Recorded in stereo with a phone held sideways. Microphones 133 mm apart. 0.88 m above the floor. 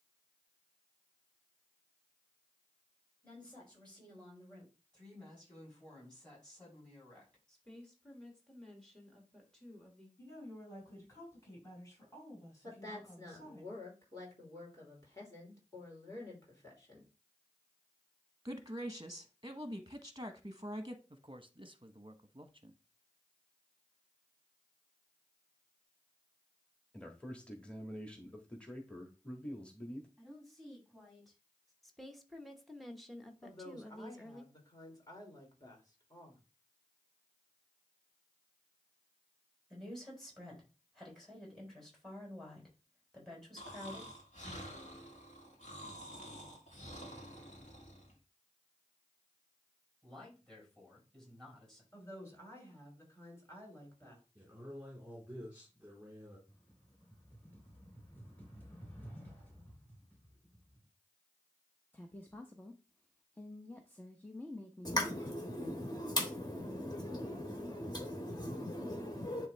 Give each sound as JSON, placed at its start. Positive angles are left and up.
{"t": 3.2, "sound": "a woman speaking", "side_deg": 10, "distance_m": 5.5}
{"t": 4.9, "sound": "a woman speaking", "side_deg": 5, "distance_m": 6.5}
{"t": 7.5, "sound": "a woman speaking", "side_deg": 5, "distance_m": 1.8}
{"t": 10.2, "sound": "a woman speaking", "side_deg": 25, "distance_m": 5.0}
{"t": 12.6, "sound": "a woman speaking", "side_deg": 25, "distance_m": 3.5}
{"t": 18.4, "sound": "a woman speaking", "side_deg": -30, "distance_m": 0.9}
{"t": 21.1, "sound": "a man speaking", "side_deg": -40, "distance_m": 0.8}
{"t": 26.9, "sound": "a man speaking", "side_deg": 10, "distance_m": 1.5}
{"t": 30.2, "sound": "a woman speaking", "side_deg": 0, "distance_m": 6.0}
{"t": 31.8, "sound": "a woman speaking", "side_deg": 0, "distance_m": 1.1}
{"t": 33.4, "sound": "a woman speaking", "side_deg": 30, "distance_m": 2.5}
{"t": 39.7, "sound": "a woman speaking", "side_deg": 0, "distance_m": 4.0}
{"t": 43.6, "sound": "snoring", "side_deg": 60, "distance_m": 2.5}
{"t": 50.0, "sound": "a man speaking", "side_deg": 0, "distance_m": 5.0}
{"t": 51.9, "sound": "a woman speaking", "side_deg": 20, "distance_m": 6.0}
{"t": 54.4, "sound": "a man speaking", "side_deg": -10, "distance_m": 3.0}
{"t": 56.5, "sound": "a rattle", "side_deg": 15, "distance_m": 3.0}
{"t": 61.9, "sound": "a woman speaking", "side_deg": 15, "distance_m": 0.7}
{"t": 64.8, "sound": "a pop", "side_deg": 30, "distance_m": 1.2}